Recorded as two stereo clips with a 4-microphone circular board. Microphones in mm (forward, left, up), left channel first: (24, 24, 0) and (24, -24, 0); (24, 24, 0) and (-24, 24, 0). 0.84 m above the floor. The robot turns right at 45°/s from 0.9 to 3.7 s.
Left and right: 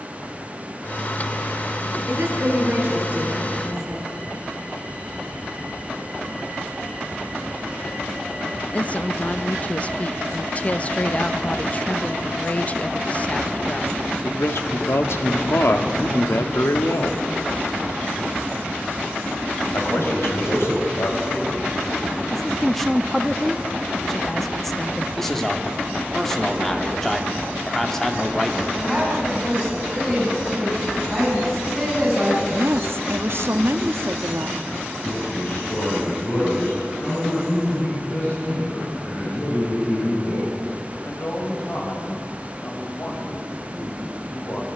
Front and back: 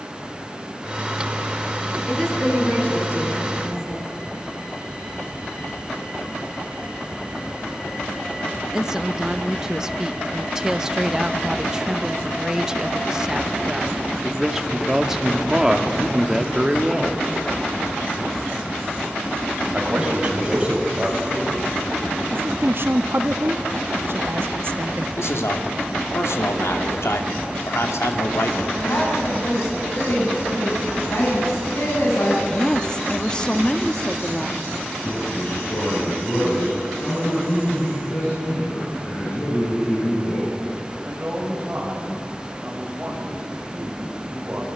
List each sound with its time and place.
2.1 s a woman speaking: 80° right, 9.5 m; by 4.1 s 10° right, 9.5 m
8.7 s a woman speaking: 115° left, 0.6 m
14.2 s a man speaking: 100° left, 1.8 m
19.7 s a man speaking: 115° left, 4.5 m
22.3 s a woman speaking: 175° left, 1.4 m
25.2 s a man speaking: 10° left, 2.0 m
28.8 s a woman speaking: 10° left, 7.5 m
32.5 s a woman speaking: 70° right, 1.5 m
35.0 s a man speaking: 40° left, 9.5 m
41.0 s a man speaking: 120° left, 6 m